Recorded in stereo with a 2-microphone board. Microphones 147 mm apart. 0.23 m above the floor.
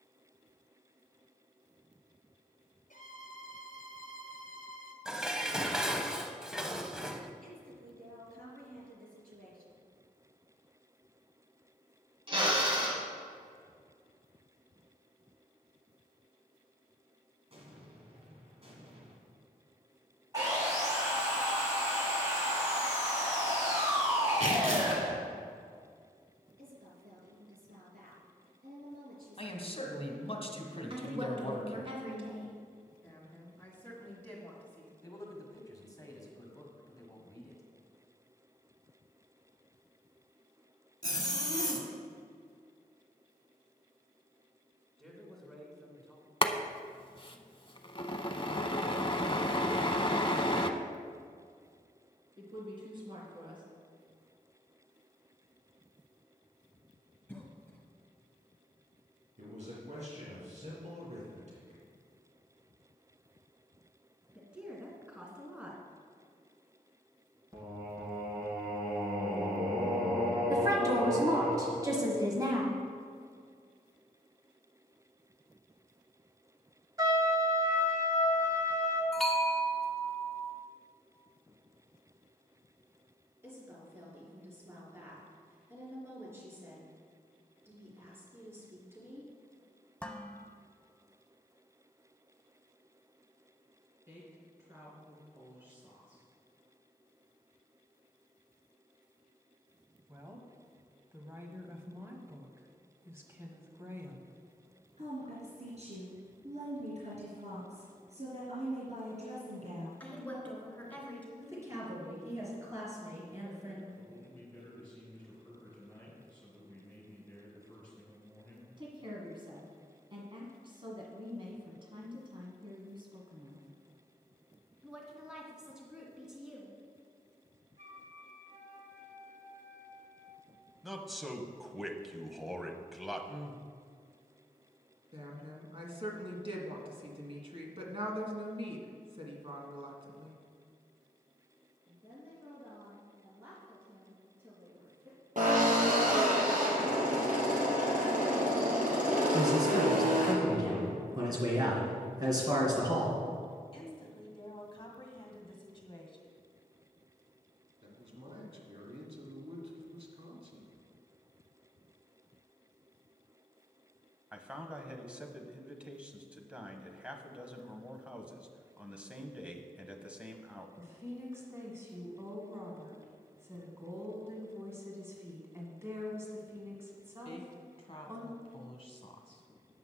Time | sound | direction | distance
2.9 | a violin | 60° left (ahead or behind) | 1.2 m
5.0 | dishes clattering | 5° right (ahead or behind) | 0.8 m
7.4 | a woman speaking | 75° right (ahead or behind) | 4 m
12.3 | a drill | 35° right (ahead or behind) | 1.8 m
17.5 | an explosion | 45° right (ahead or behind) | 2 m
20.3 | sawing | 25° right (ahead or behind) | 3.5 m
24.4 | tearing paper | 55° right (ahead or behind) | 3 m
26.6 | a woman speaking | 75° right (ahead or behind) | 3.5 m
29.4 | a man speaking | 45° left (ahead or behind) | 1.5 m
30.9 | a woman speaking | 40° right (ahead or behind) | 2.5 m
33.0 | a woman speaking | 20° left (ahead or behind) | 1.8 m
35.0 | a man speaking | 25° left (ahead or behind) | 1.7 m
41.0 | a zipper | 30° left (ahead or behind) | 1.6 m
45.0 | a man speaking | 5° left (ahead or behind) | 1.9 m
46.4 | boiling | 35° left (ahead or behind) | 0.6 m
52.4 | a woman speaking | 35° right (ahead or behind) | 3.5 m
57.3 | a cough | 15° left (ahead or behind) | 1.2 m
59.4 | a man speaking | 50° right (ahead or behind) | 3.5 m
64.3 | a woman speaking | 5° right (ahead or behind) | 2 m
67.5 | singing | 25° right (ahead or behind) | 3.5 m
70.5 | a woman speaking | 25° right (ahead or behind) | 1.4 m
77.0 | a trumpet | 25° right (ahead or behind) | 1.2 m
79.1 | a bell | 5° left (ahead or behind) | 2 m
83.4 | a woman speaking | 15° right (ahead or behind) | 4 m
90.0 | dishes clattering | 10° left (ahead or behind) | 0.9 m
94.1 | a woman speaking | 20° right (ahead or behind) | 3 m
100.1 | a woman speaking | 20° right (ahead or behind) | 1.2 m
105.0 | a woman speaking | 55° right (ahead or behind) | 3.5 m
110.0 | a woman speaking | 10° left (ahead or behind) | 3.5 m
111.4 | a woman speaking | 20° right (ahead or behind) | 4 m
114.0 | a man speaking | 15° left (ahead or behind) | 3 m
118.8 | a woman speaking | 35° right (ahead or behind) | 1.6 m
124.8 | a woman speaking | 5° right (ahead or behind) | 2.5 m
127.8 | a flute | 55° right (ahead or behind) | 2.5 m
130.8 | a man speaking | centre (ahead or behind) | 1.0 m
135.1 | a woman speaking | 40° right (ahead or behind) | 1.8 m
141.9 | a woman speaking | 20° right (ahead or behind) | 3.5 m
145.4 | a drill | 60° right (ahead or behind) | 3 m
149.3 | a man speaking | 25° right (ahead or behind) | 3 m
153.7 | a woman speaking | 35° left (ahead or behind) | 1.8 m
157.8 | a man speaking | 40° right (ahead or behind) | 2.5 m
164.3 | a man speaking | 10° right (ahead or behind) | 1.0 m
170.8 | a woman speaking | 15° right (ahead or behind) | 2.5 m
177.2 | a woman speaking | 40° left (ahead or behind) | 1.8 m